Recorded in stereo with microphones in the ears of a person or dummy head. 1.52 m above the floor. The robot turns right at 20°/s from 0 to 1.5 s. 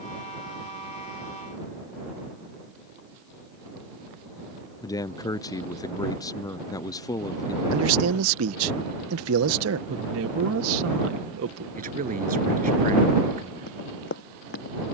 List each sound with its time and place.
4.8 s a man speaking: 25° left (ahead or behind)
7.7 s a man speaking: 80° right
9.9 s a man speaking: 85° right
11.7 s a man speaking: 45° right (ahead or behind)
13.7 s running footsteps: 60° left (ahead or behind); by 14.8 s 55° left (ahead or behind)